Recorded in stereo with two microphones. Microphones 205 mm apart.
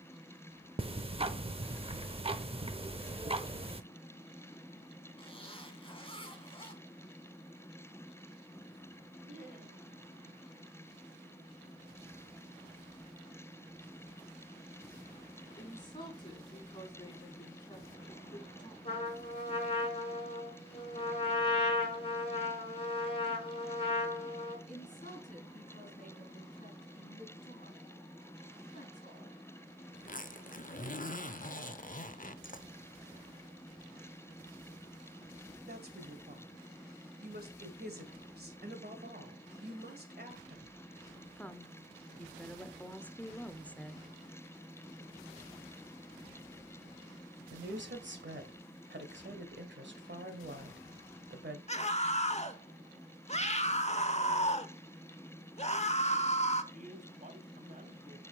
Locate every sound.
0.8 s ticking: 30° right (ahead or behind), 0.7 m
5.2 s a zipper: 25° left (ahead or behind), 1.7 m
9.2 s laughter: 45° right (ahead or behind), 3 m
15.6 s a woman speaking: 20° left (ahead or behind), 4 m
18.9 s a trumpet: 25° left (ahead or behind), 4 m
24.7 s a woman speaking: 40° left (ahead or behind), 4 m
29.9 s a zipper: 40° left (ahead or behind), 0.6 m
35.6 s a woman speaking: 50° right (ahead or behind), 2.0 m
41.4 s a woman speaking: 5° left (ahead or behind), 0.8 m
47.5 s a woman speaking: 60° right (ahead or behind), 1.6 m
51.7 s a scream: 35° left (ahead or behind), 0.9 m
56.7 s a man speaking: 40° right (ahead or behind), 2.5 m